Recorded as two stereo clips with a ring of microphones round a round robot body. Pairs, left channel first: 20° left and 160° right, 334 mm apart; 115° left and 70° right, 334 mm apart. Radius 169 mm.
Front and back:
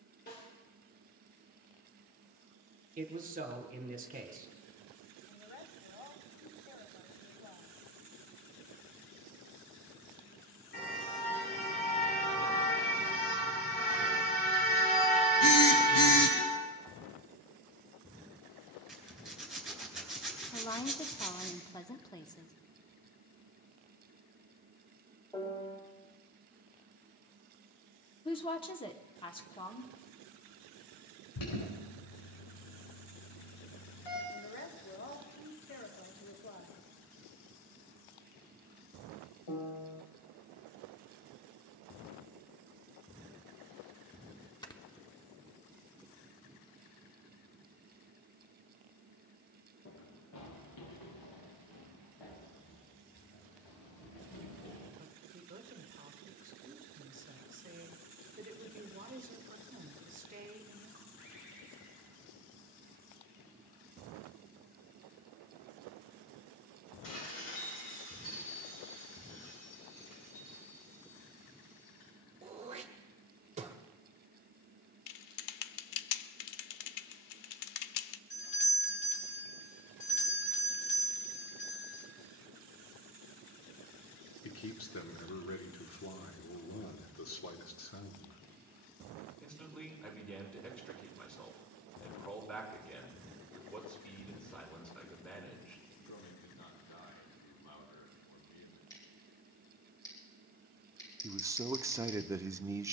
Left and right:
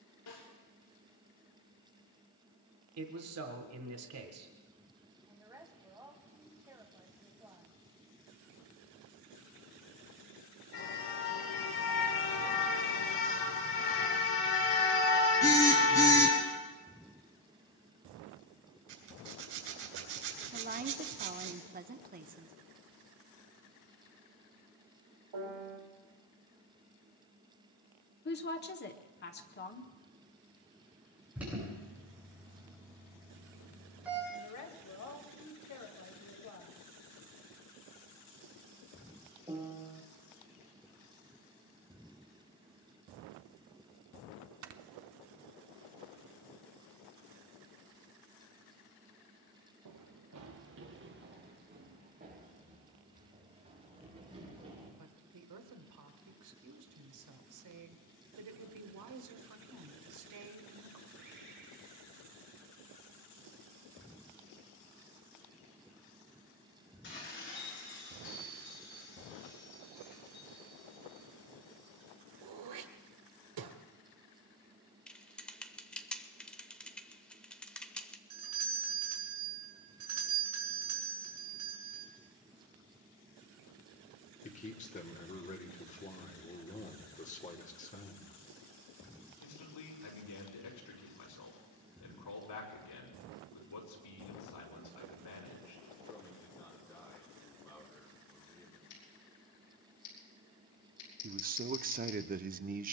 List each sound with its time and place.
0.3 s a snare drum: 85° left, 8.5 m
3.0 s a man speaking: 95° right, 1.8 m
5.3 s a woman speaking: 15° left, 2.5 m
10.7 s a car horn: 85° left, 5 m
15.4 s a phone buzzing: 30° left, 2 m
18.9 s a zipper: 70° right, 3.5 m
20.5 s a woman speaking: 45° right, 0.8 m
25.3 s a piano: 60° right, 4.5 m
28.2 s a woman speaking: 85° left, 1.4 m
31.4 s an alarm: 20° left, 10 m
34.3 s a woman speaking: 75° left, 3 m
39.5 s a piano: 10° left, 2 m
44.6 s snoring: 55° right, 0.9 m
49.9 s running footsteps: 35° right, 2.0 m; by 54.9 s 10° left, 8.5 m
55.0 s a woman speaking: 95° right, 1.7 m
61.1 s a bird: 5° right, 9 m
67.0 s dishes clattering: 55° left, 5.5 m
72.4 s throat clearing: 85° right, 1.6 m
75.1 s typing on a keyboard: 25° left, 0.6 m
78.3 s a doorbell: 45° right, 3.5 m
84.4 s a man speaking: 50° left, 1.7 m
89.4 s a man speaking: 110° left, 5.5 m
96.0 s a man speaking: 30° left, 4.5 m
98.9 s scissors: 105° left, 5.5 m
101.2 s a man speaking: 90° right, 0.7 m